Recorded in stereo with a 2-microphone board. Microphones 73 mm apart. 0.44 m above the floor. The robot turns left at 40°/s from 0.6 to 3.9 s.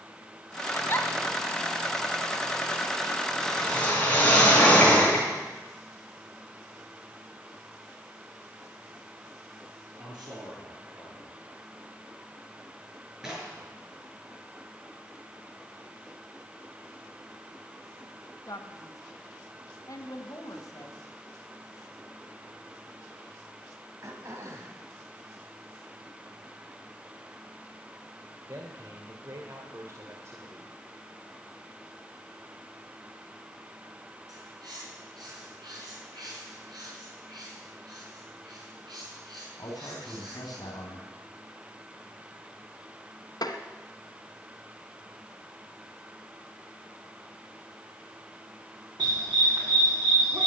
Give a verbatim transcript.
And when Homer says, then came the great outburst of activity. I was hard to impress that on her.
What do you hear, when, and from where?
0.8 s a giggle: 35° left (ahead or behind), 2 m; by 1.1 s 25° left (ahead or behind), 2 m
3.4 s a whoosh: 5° left (ahead or behind), 4.5 m; by 5.3 s 20° left (ahead or behind), 4.5 m
10.0 s a man speaking: 80° right, 9.5 m
13.2 s knocking: 5° right (ahead or behind), 6 m
18.5 s a man speaking: 55° left (ahead or behind), 2 m
24.0 s throat clearing: 50° right (ahead or behind), 2.5 m
28.5 s a man speaking: 50° right (ahead or behind), 1.8 m
34.3 s a bird: 80° right, 4.5 m
39.6 s a man speaking: 65° left (ahead or behind), 3.5 m
43.4 s tapping: 90° left, 1.3 m
49.0 s a dog barking: 85° right, 8 m